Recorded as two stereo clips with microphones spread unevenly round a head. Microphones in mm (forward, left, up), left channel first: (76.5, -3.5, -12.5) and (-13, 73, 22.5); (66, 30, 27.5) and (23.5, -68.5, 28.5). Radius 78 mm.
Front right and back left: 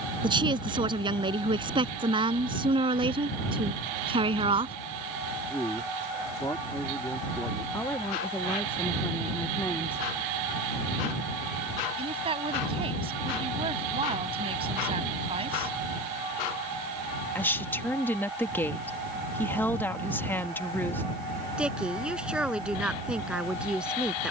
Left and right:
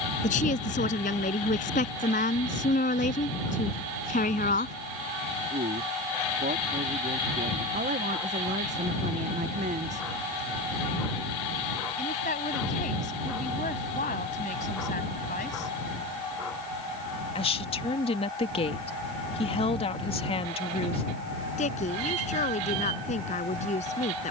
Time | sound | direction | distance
0.2 | a woman speaking | 90° left | ?
5.5 | a man speaking | 115° right | ?
7.7 | a woman speaking | 120° right | ?
12.0 | a woman speaking | 100° left | ?
17.4 | a woman speaking | 35° left | ?
21.6 | a woman speaking | 60° left | ?